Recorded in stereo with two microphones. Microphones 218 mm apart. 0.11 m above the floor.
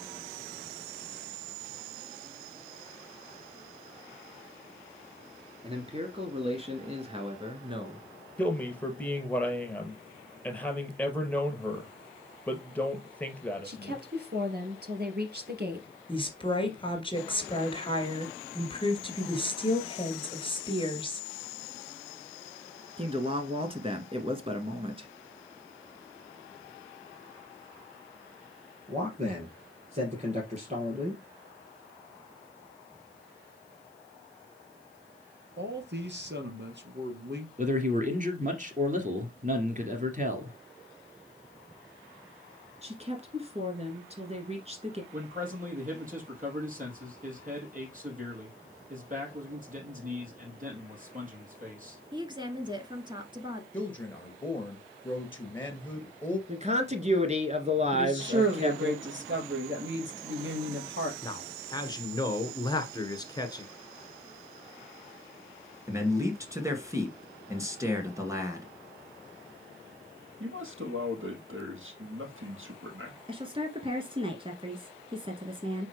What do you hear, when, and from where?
5.6 s a man speaking: 25° right (ahead or behind), 1.4 m; by 8.1 s 20° right (ahead or behind), 1.3 m
8.4 s a man speaking: 5° left (ahead or behind), 2 m
13.6 s a woman speaking: 50° right (ahead or behind), 2.5 m
16.1 s a woman speaking: 25° left (ahead or behind), 1.9 m
23.0 s a woman speaking: 25° right (ahead or behind), 1.1 m
28.9 s a man speaking: 30° right (ahead or behind), 2 m
35.6 s a man speaking: 55° right (ahead or behind), 2 m
37.6 s a man speaking: 35° right (ahead or behind), 2.5 m
42.8 s a woman speaking: 30° right (ahead or behind), 1.5 m
45.1 s a man speaking: 40° right (ahead or behind), 3.5 m
52.1 s a woman speaking: 20° right (ahead or behind), 1.3 m
53.7 s a man speaking: 10° left (ahead or behind), 2 m
56.5 s a man speaking: 30° right (ahead or behind), 1.6 m
57.9 s a woman speaking: 60° right (ahead or behind), 3 m
61.2 s a man speaking: 20° left (ahead or behind), 1.3 m
65.9 s a man speaking: 15° right (ahead or behind), 1.8 m
70.4 s a man speaking: 70° right (ahead or behind), 3 m
73.3 s a woman speaking: 25° right (ahead or behind), 1.1 m